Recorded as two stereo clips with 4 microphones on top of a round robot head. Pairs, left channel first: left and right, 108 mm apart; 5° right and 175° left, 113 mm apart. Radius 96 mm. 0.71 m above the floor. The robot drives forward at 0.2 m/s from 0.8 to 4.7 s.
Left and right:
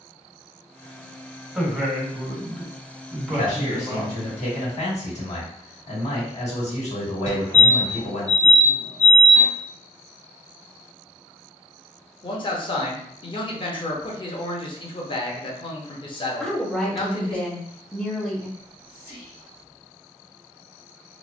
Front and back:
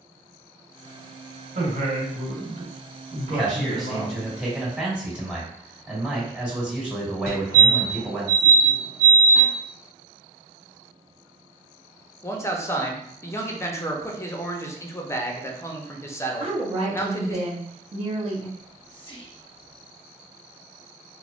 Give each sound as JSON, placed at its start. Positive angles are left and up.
{"t": 1.6, "sound": "a woman speaking", "azimuth_deg": -175, "distance_m": 1.2}
{"t": 3.3, "sound": "a man speaking", "azimuth_deg": 85, "distance_m": 1.6}
{"t": 7.3, "sound": "a fire alarm", "azimuth_deg": 160, "distance_m": 1.7}
{"t": 12.2, "sound": "a man speaking", "azimuth_deg": 60, "distance_m": 0.7}
{"t": 16.4, "sound": "a woman speaking", "azimuth_deg": 175, "distance_m": 1.2}
{"t": 18.6, "sound": "whispering", "azimuth_deg": 40, "distance_m": 1.0}